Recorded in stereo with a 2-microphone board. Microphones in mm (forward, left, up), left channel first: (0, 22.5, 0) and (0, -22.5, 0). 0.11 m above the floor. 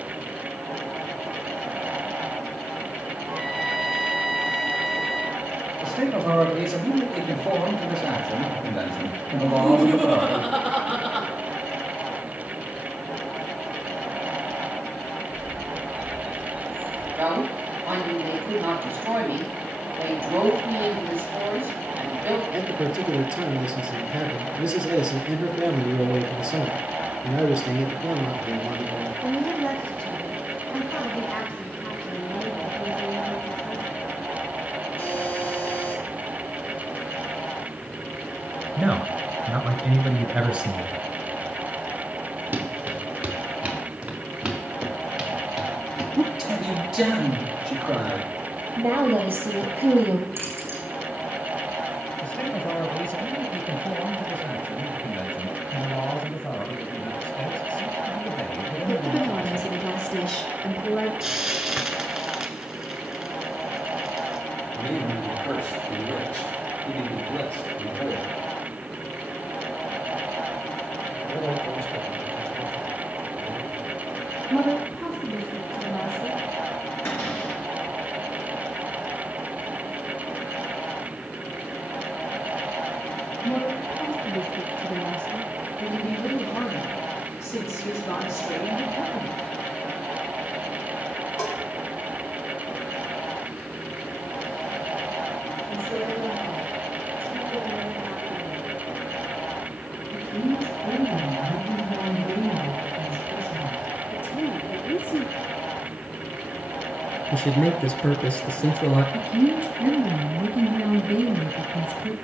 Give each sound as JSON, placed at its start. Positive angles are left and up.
{"t": 3.3, "sound": "a trumpet", "side_deg": 0, "distance_m": 0.7}
{"t": 5.8, "sound": "a man speaking", "side_deg": -10, "distance_m": 4.0}
{"t": 9.4, "sound": "laughter", "side_deg": 5, "distance_m": 3.0}
{"t": 15.3, "sound": "a bird", "side_deg": 0, "distance_m": 5.0}
{"t": 17.2, "sound": "a woman speaking", "side_deg": -45, "distance_m": 3.5}
{"t": 22.5, "sound": "a man speaking", "side_deg": -20, "distance_m": 2.0}
{"t": 29.2, "sound": "a woman speaking", "side_deg": 20, "distance_m": 4.0}
{"t": 35.0, "sound": "a buzzer", "side_deg": 55, "distance_m": 3.5}
{"t": 38.8, "sound": "a man speaking", "side_deg": -25, "distance_m": 1.1}
{"t": 42.5, "sound": "running footsteps", "side_deg": -40, "distance_m": 2.5}
{"t": 46.2, "sound": "a man speaking", "side_deg": -10, "distance_m": 4.5}
{"t": 48.8, "sound": "a woman speaking", "side_deg": -50, "distance_m": 2.0}
{"t": 50.4, "sound": "keys jangling", "side_deg": -65, "distance_m": 5.0}
{"t": 52.2, "sound": "a man speaking", "side_deg": 40, "distance_m": 2.0}
{"t": 58.9, "sound": "a woman speaking", "side_deg": 25, "distance_m": 1.1}
{"t": 61.2, "sound": "frying", "side_deg": -10, "distance_m": 1.3}
{"t": 64.8, "sound": "a man speaking", "side_deg": 35, "distance_m": 5.0}
{"t": 71.1, "sound": "a man speaking", "side_deg": 60, "distance_m": 3.0}
{"t": 74.5, "sound": "a woman speaking", "side_deg": 5, "distance_m": 4.0}
{"t": 77.0, "sound": "a cupboard door", "side_deg": 65, "distance_m": 6.0}
{"t": 83.4, "sound": "a woman speaking", "side_deg": 45, "distance_m": 2.5}
{"t": 85.8, "sound": "a woman speaking", "side_deg": 65, "distance_m": 4.5}
{"t": 91.4, "sound": "a bell", "side_deg": 70, "distance_m": 5.0}
{"t": 95.7, "sound": "a woman speaking", "side_deg": -60, "distance_m": 7.0}
{"t": 100.1, "sound": "a woman speaking", "side_deg": -50, "distance_m": 7.5}
{"t": 104.1, "sound": "a woman speaking", "side_deg": 55, "distance_m": 5.0}
{"t": 107.3, "sound": "a man speaking", "side_deg": 35, "distance_m": 2.0}
{"t": 109.1, "sound": "a woman speaking", "side_deg": -35, "distance_m": 1.5}